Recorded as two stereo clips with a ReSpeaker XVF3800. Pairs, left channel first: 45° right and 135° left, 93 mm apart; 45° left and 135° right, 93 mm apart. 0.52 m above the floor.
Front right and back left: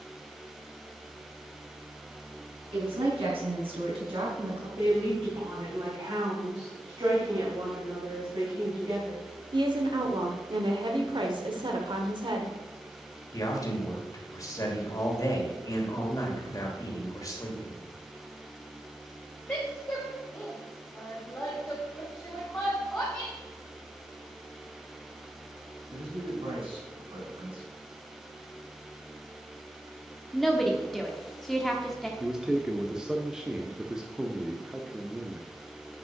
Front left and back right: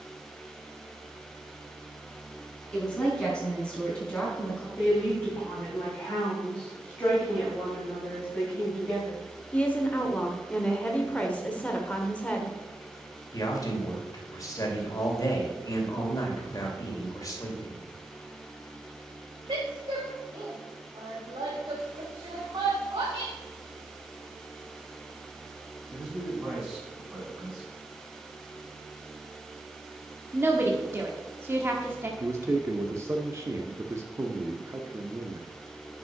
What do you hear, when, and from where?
2.7 s a woman speaking: 125° left, 4.5 m
4.8 s a woman speaking: 115° left, 3 m
9.5 s a woman speaking: 120° left, 1.3 m
13.3 s a man speaking: straight ahead, 2.5 m
19.5 s a woman speaking: 110° right, 2 m
25.9 s a man speaking: 140° left, 4.5 m
30.3 s a woman speaking: 130° right, 1.0 m
32.2 s a man speaking: 145° right, 0.7 m